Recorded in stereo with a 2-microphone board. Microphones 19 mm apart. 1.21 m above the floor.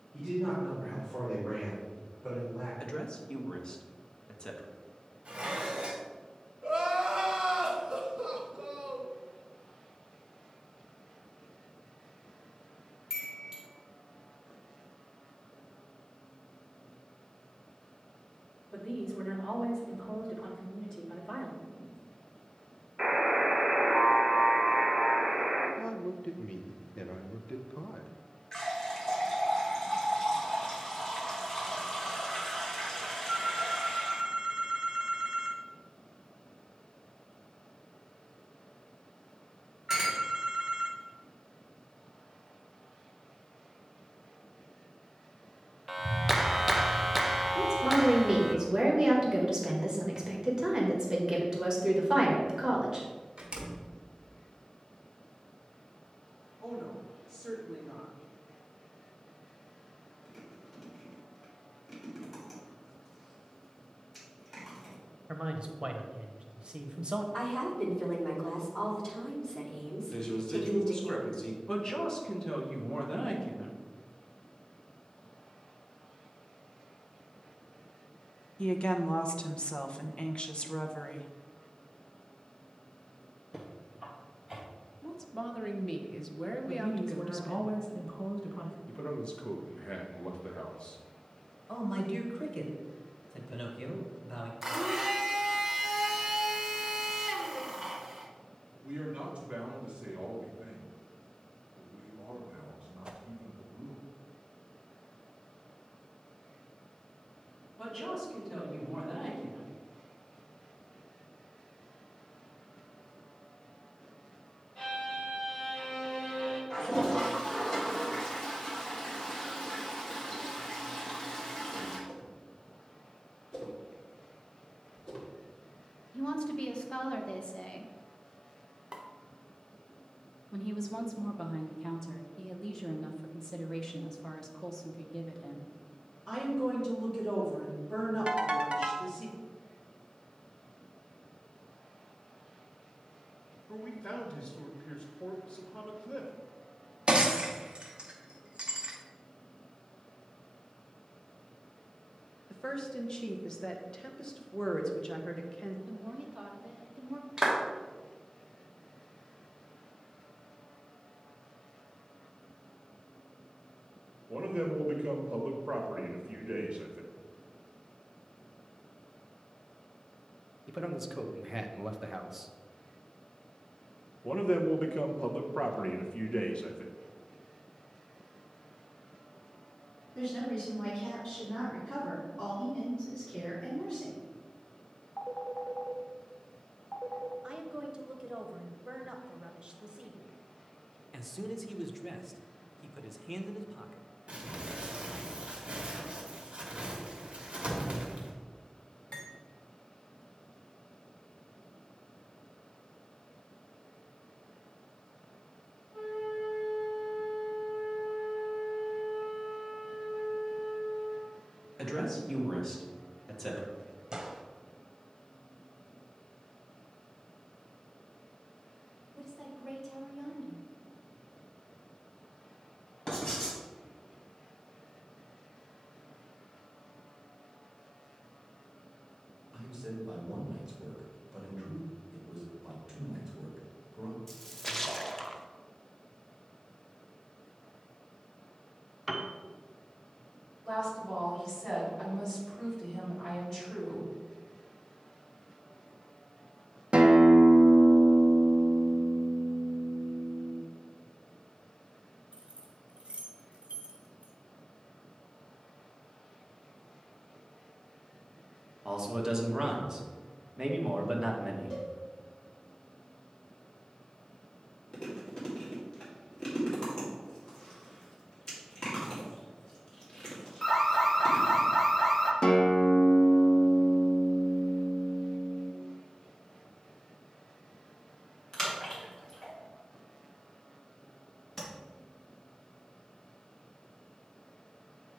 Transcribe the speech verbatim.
He did not know how far they ran, but it lacked address, humorist, et cetera. But these were not always imposed upon community by violent means. God looked at me, and I looked at God. Where we ought to go to spend this unexpected time that's been given to us through the fire at the college. Oh no, certainly not. Her mind is quite unhinged. See, from so I have been filling my glass all the time, said Ames. Visual digital discrepancy. But Joss can tell you more than I can. He again lost himself in anxious reverie. What's bothering me is where we ought to go to spend. Always imposed upon him. He put on his coat and hat and left the house. Oh, my dear Cricket, said Pinocchio, bowing. We are not bound to say all we think, but we are bound not to even the rule. But Joss can tell you more than I can. He wants to be a scholar, they say. When he was once more behind the counter, he had leisure enough for consideration as far as Coulson could give it him. I am going to look it over and burn up the lunch this evening. For we found his Lord Pierce corpse upon a cliff. The first in chief is that tempest of words which I heard at Kent. The more he thought of it, the more. One of them will become public property in a few days, I think. He put on his coat and hat and left the house. One of them will become public property in a few days, I think. There's no reason why Cap should not recover. All he needs is care and nursing. I am going to look it over and burn up the rubbish this evening. As soon as he was dressed, he put his hand in his pocket. Address, humorist, et cetera. What is that gray tower yonder? I said it by one night's work, but in truth, it was by two nights' work. For Last of all, he said, I must prove to him I am true. Also a dozen runs. Maybe more, but not many.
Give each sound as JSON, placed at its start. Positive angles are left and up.
{"t": 0.1, "sound": "a man speaking", "side_deg": 15, "distance_m": 2.0}
{"t": 2.8, "sound": "a woman speaking", "side_deg": 50, "distance_m": 0.8}
{"t": 5.2, "sound": "dishes clattering", "side_deg": -75, "distance_m": 1.4}
{"t": 6.6, "sound": "crying", "side_deg": -45, "distance_m": 1.2}
{"t": 13.1, "sound": "a chime", "side_deg": -25, "distance_m": 1.5}
{"t": 18.7, "sound": "a woman speaking", "side_deg": 30, "distance_m": 2.0}
{"t": 23.0, "sound": "a buzzer", "side_deg": -25, "distance_m": 1.7}
{"t": 25.8, "sound": "a man speaking", "side_deg": 60, "distance_m": 0.6}
{"t": 28.5, "sound": "a running tap", "side_deg": 20, "distance_m": 1.8}
{"t": 33.3, "sound": "a phone ringing", "side_deg": -60, "distance_m": 0.9}
{"t": 39.9, "sound": "a clink", "side_deg": -15, "distance_m": 2.0}
{"t": 45.9, "sound": "a clap", "side_deg": -10, "distance_m": 0.5}
{"t": 47.5, "sound": "a woman speaking", "side_deg": -40, "distance_m": 1.4}
{"t": 53.4, "sound": "a door slam", "side_deg": -70, "distance_m": 1.1}
{"t": 56.6, "sound": "a woman speaking", "side_deg": 20, "distance_m": 3.0}
{"t": 60.2, "sound": "chewing", "side_deg": 0, "distance_m": 2.5}
{"t": 65.3, "sound": "a man speaking", "side_deg": -45, "distance_m": 0.8}
{"t": 67.3, "sound": "a woman speaking", "side_deg": 25, "distance_m": 2.5}
{"t": 70.1, "sound": "a man speaking", "side_deg": 40, "distance_m": 1.2}
{"t": 71.7, "sound": "a woman speaking", "side_deg": 35, "distance_m": 1.1}
{"t": 78.6, "sound": "a woman speaking", "side_deg": 60, "distance_m": 0.6}
{"t": 83.5, "sound": "footsteps", "side_deg": -10, "distance_m": 1.5}
{"t": 85.0, "sound": "a woman speaking", "side_deg": 15, "distance_m": 0.7}
{"t": 86.7, "sound": "a woman speaking", "side_deg": 35, "distance_m": 1.4}
{"t": 88.9, "sound": "a man speaking", "side_deg": 50, "distance_m": 0.9}
{"t": 91.7, "sound": "a man speaking", "side_deg": 40, "distance_m": 1.3}
{"t": 94.6, "sound": "a blender", "side_deg": -20, "distance_m": 1.0}
{"t": 98.8, "sound": "a man speaking", "side_deg": -70, "distance_m": 1.3}
{"t": 103.0, "sound": "a whoosh", "side_deg": -45, "distance_m": 0.6}
{"t": 107.8, "sound": "a woman speaking", "side_deg": 10, "distance_m": 3.0}
{"t": 114.8, "sound": "a violin", "side_deg": 30, "distance_m": 2.5}
{"t": 116.7, "sound": "a toilet flushing", "side_deg": 30, "distance_m": 1.8}
{"t": 122.1, "sound": "a whoosh", "side_deg": 25, "distance_m": 1.6}
{"t": 126.1, "sound": "a woman speaking", "side_deg": 55, "distance_m": 0.8}
{"t": 128.9, "sound": "a pop", "side_deg": -35, "distance_m": 0.6}
{"t": 130.5, "sound": "a woman speaking", "side_deg": 25, "distance_m": 1.0}
{"t": 136.3, "sound": "a woman speaking", "side_deg": 25, "distance_m": 2.5}
{"t": 138.3, "sound": "a ringtone", "side_deg": -65, "distance_m": 0.6}
{"t": 143.7, "sound": "a man speaking", "side_deg": 80, "distance_m": 1.1}
{"t": 147.1, "sound": "breaking glass", "side_deg": -65, "distance_m": 1.0}
{"t": 152.5, "sound": "a woman speaking", "side_deg": 35, "distance_m": 0.9}
{"t": 155.9, "sound": "a woman speaking", "side_deg": -45, "distance_m": 1.1}
{"t": 157.4, "sound": "a clap", "side_deg": -30, "distance_m": 1.3}
{"t": 164.3, "sound": "a man speaking", "side_deg": -80, "distance_m": 1.1}
{"t": 170.7, "sound": "a man speaking", "side_deg": -10, "distance_m": 0.6}
{"t": 174.2, "sound": "a man speaking", "side_deg": 55, "distance_m": 0.7}
{"t": 180.2, "sound": "a woman speaking", "side_deg": 45, "distance_m": 3.0}
{"t": 185.2, "sound": "a phone ringing", "side_deg": 45, "distance_m": 0.6}
{"t": 187.4, "sound": "a woman speaking", "side_deg": -40, "distance_m": 0.9}
{"t": 191.1, "sound": "a man speaking", "side_deg": 5, "distance_m": 0.6}
{"t": 194.3, "sound": "crumpling", "side_deg": -70, "distance_m": 1.3}
{"t": 199.1, "sound": "cutlery clinking", "side_deg": 65, "distance_m": 1.1}
{"t": 205.9, "sound": "a flute", "side_deg": -10, "distance_m": 3.0}
{"t": 211.8, "sound": "a woman speaking", "side_deg": 10, "distance_m": 1.7}
{"t": 214.1, "sound": "a gunshot", "side_deg": -30, "distance_m": 0.8}
{"t": 219.2, "sound": "a woman speaking", "side_deg": 10, "distance_m": 1.4}
{"t": 223.1, "sound": "writing", "side_deg": 35, "distance_m": 2.5}
{"t": 229.5, "sound": "a man speaking", "side_deg": -15, "distance_m": 1.9}
{"t": 234.3, "sound": "a splash", "side_deg": 20, "distance_m": 0.6}
{"t": 239.1, "sound": "a piano", "side_deg": 0, "distance_m": 0.7}
{"t": 240.6, "sound": "a woman speaking", "side_deg": 35, "distance_m": 3.0}
{"t": 246.9, "sound": "a guitar", "side_deg": -70, "distance_m": 0.7}
{"t": 252.3, "sound": "keys jangling", "side_deg": -80, "distance_m": 1.4}
{"t": 258.9, "sound": "a man speaking", "side_deg": -35, "distance_m": 1.2}
{"t": 261.7, "sound": "a cowbell", "side_deg": 20, "distance_m": 3.0}
{"t": 264.9, "sound": "chewing", "side_deg": 35, "distance_m": 2.0}
{"t": 270.6, "sound": "an alarm", "side_deg": 15, "distance_m": 1.0}
{"t": 272.4, "sound": "a guitar", "side_deg": 45, "distance_m": 0.8}
{"t": 278.5, "sound": "a splash", "side_deg": 25, "distance_m": 2.0}
{"t": 281.6, "sound": "tapping", "side_deg": 15, "distance_m": 2.0}